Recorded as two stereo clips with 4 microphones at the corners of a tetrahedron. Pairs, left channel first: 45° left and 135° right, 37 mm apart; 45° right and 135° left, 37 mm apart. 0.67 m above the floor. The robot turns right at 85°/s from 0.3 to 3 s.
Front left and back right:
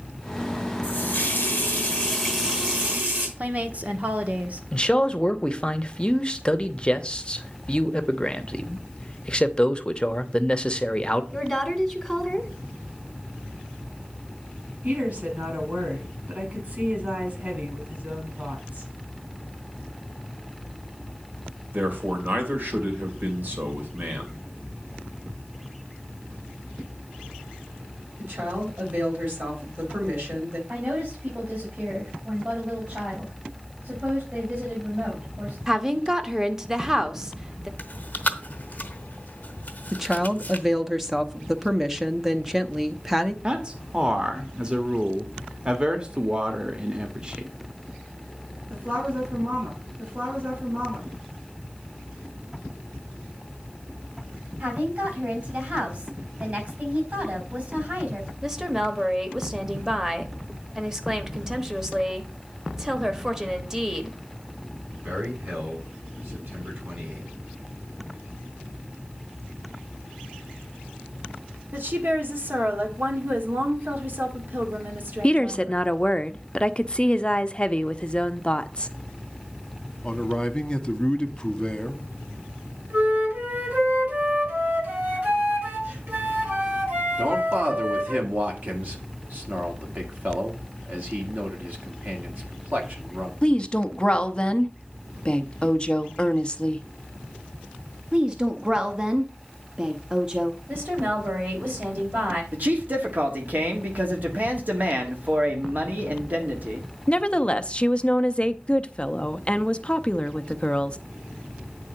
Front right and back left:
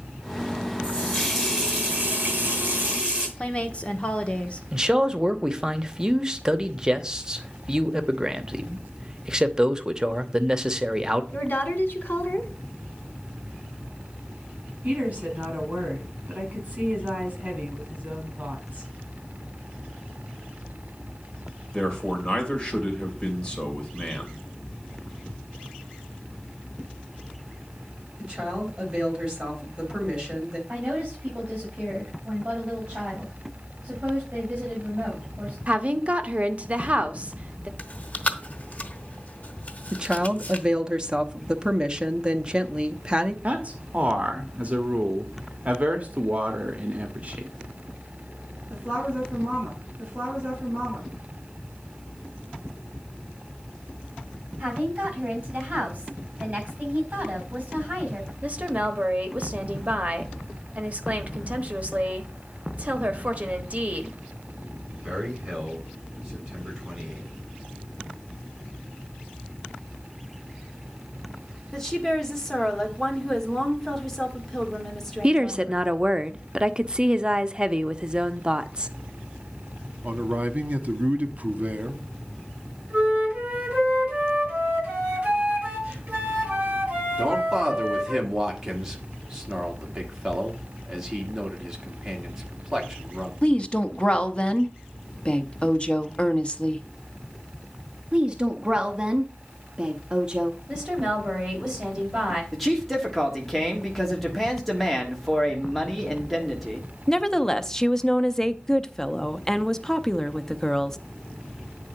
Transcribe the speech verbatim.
Playmates and holidays. In Shaw's work we find few studied jests, few epigrams even, except those which are the necessary out. Your daughter, did you call her? Peter said not a word, but I could see his eyes heavy with his own thoughts. Therefore neither should it have been so with man. The child availed herself of the permission that... I noticed people disappeared when but a little child. Suppose they visited remote or... Having got her into the house, the... The child availed herself of the permission, then gently patting... Cats are, as a rule, averse to water in every shape. The flowers are for Mama. The flowers are for Mama. Having got her into the house, the next thing he thought of was to hide her. Mister Melbury was standing by and exclaimed contemptuously, "Tell her fortune indeed." Berry Hill, September twenty-eighth. That she bears this sorrow like one who has long felt herself a pilgrim in a strange Peter land. Said not a word, but I could see his eyes heavy with his own thoughts. On arriving at the Rue de Prouvaire, "Don't bother with him, Watkins," snarled the big fellow, as he noted his companion's complexion rough. "Please don't growl then," begged Ojo earnestly. "Please don't growl then," begged Ojo. Mister Melbury was standing by. The chief difficulty came because of Japan's demand for a money indemnity. Nevertheless, she was known as a good fellow and was popular with the girls.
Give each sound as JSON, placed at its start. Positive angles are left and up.
{"t": 0.8, "sound": "a running tap", "azimuth_deg": 10, "distance_m": 4.0}
{"t": 3.4, "sound": "a woman speaking", "azimuth_deg": -95, "distance_m": 1.2}
{"t": 4.7, "sound": "a man speaking", "azimuth_deg": 85, "distance_m": 0.8}
{"t": 11.3, "sound": "a woman speaking", "azimuth_deg": -40, "distance_m": 1.8}
{"t": 14.8, "sound": "a woman speaking", "azimuth_deg": -175, "distance_m": 5.0}
{"t": 21.7, "sound": "a man speaking", "azimuth_deg": -105, "distance_m": 2.5}
{"t": 28.2, "sound": "a woman speaking", "azimuth_deg": -155, "distance_m": 3.5}
{"t": 30.7, "sound": "a woman speaking", "azimuth_deg": -170, "distance_m": 4.5}
{"t": 35.7, "sound": "a woman speaking", "azimuth_deg": 160, "distance_m": 0.9}
{"t": 37.8, "sound": "chewing", "azimuth_deg": 5, "distance_m": 1.0}
{"t": 39.9, "sound": "a woman speaking", "azimuth_deg": 165, "distance_m": 0.6}
{"t": 43.4, "sound": "a man speaking", "azimuth_deg": 170, "distance_m": 1.1}
{"t": 48.7, "sound": "a woman speaking", "azimuth_deg": -175, "distance_m": 5.0}
{"t": 54.6, "sound": "a woman speaking", "azimuth_deg": -175, "distance_m": 3.5}
{"t": 58.4, "sound": "a woman speaking", "azimuth_deg": 160, "distance_m": 1.3}
{"t": 65.0, "sound": "a man speaking", "azimuth_deg": -150, "distance_m": 6.0}
{"t": 71.7, "sound": "a woman speaking", "azimuth_deg": -120, "distance_m": 1.8}
{"t": 75.2, "sound": "a woman speaking", "azimuth_deg": 90, "distance_m": 0.6}
{"t": 80.0, "sound": "a man speaking", "azimuth_deg": 110, "distance_m": 0.9}
{"t": 82.9, "sound": "a flute", "azimuth_deg": -165, "distance_m": 3.5}
{"t": 87.2, "sound": "a man speaking", "azimuth_deg": -145, "distance_m": 1.9}
{"t": 93.4, "sound": "a woman speaking", "azimuth_deg": -5, "distance_m": 0.8}
{"t": 98.1, "sound": "a woman speaking", "azimuth_deg": 180, "distance_m": 0.7}
{"t": 100.7, "sound": "a woman speaking", "azimuth_deg": -150, "distance_m": 3.5}
{"t": 102.5, "sound": "a man speaking", "azimuth_deg": -125, "distance_m": 1.4}
{"t": 107.1, "sound": "a woman speaking", "azimuth_deg": 15, "distance_m": 0.5}